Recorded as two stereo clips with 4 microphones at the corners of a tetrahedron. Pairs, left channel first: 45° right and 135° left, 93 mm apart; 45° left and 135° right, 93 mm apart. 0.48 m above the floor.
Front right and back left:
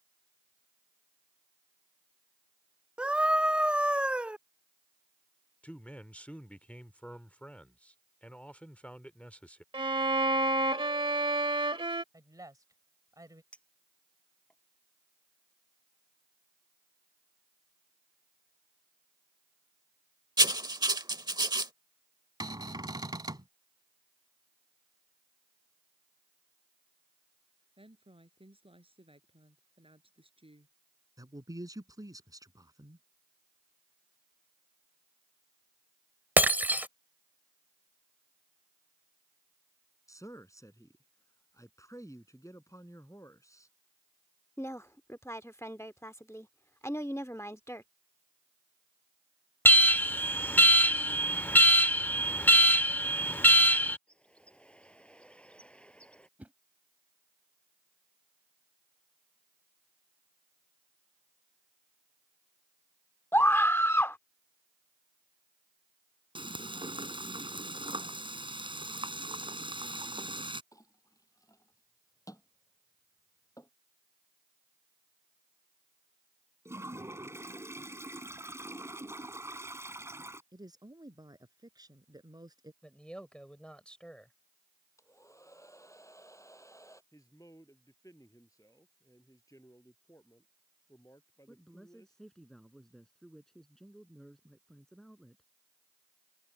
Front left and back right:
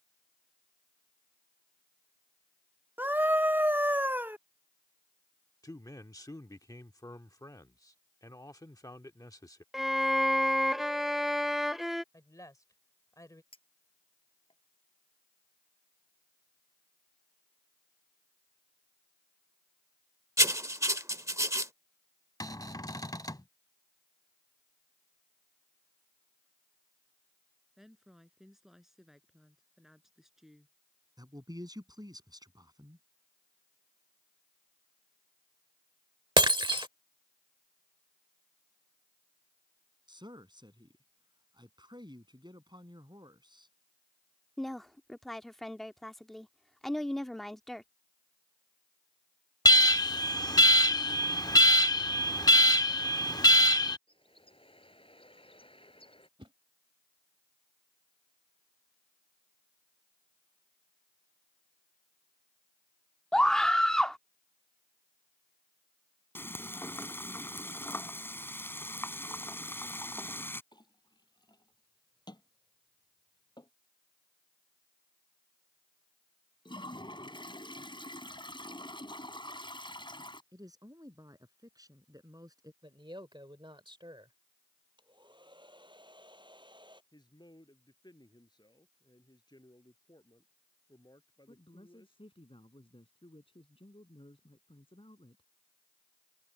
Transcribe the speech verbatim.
Two men soon became firm friends and often found it necessary. At last, I re- Then fry thin slices of eggplant and add to the stew. That will be as you please, Mister Boffin. Sir, said he, I pray you to get upon your horse. No, replied her friend very placidly. I know you never mind dirt. It is only by a fiction that most if but Nyoka would not stir. His mode of defending himself and his general deportment were marked by what the blessed coolest... safety valve was this through which his jingled nerves might find some outlet?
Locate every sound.
3.0 s a scream: 170° right
5.6 s a man speaking: 25° left
9.7 s a violin: 140° left
12.1 s a woman speaking: 95° left
13.5 s a clink: 30° left
20.4 s writing: 170° left
22.4 s a cupboard door: 95° left
27.8 s a woman speaking: 140° left
31.2 s a man speaking: 175° right
36.4 s breaking glass: 155° right
40.1 s a man speaking: 100° right
44.6 s a woman speaking: 40° right
49.6 s an alarm: 15° left
54.1 s a bird: 35° left
56.4 s a whoosh: 150° right
63.3 s a scream: 30° right
66.3 s frying: 110° left
70.7 s a clink: 5° left
76.7 s a toilet flushing: 75° left
80.5 s a woman speaking: straight behind
82.8 s a man speaking: 120° right
85.0 s a hair dryer: 100° right
87.1 s a man speaking: 5° left
91.5 s a man speaking: 40° left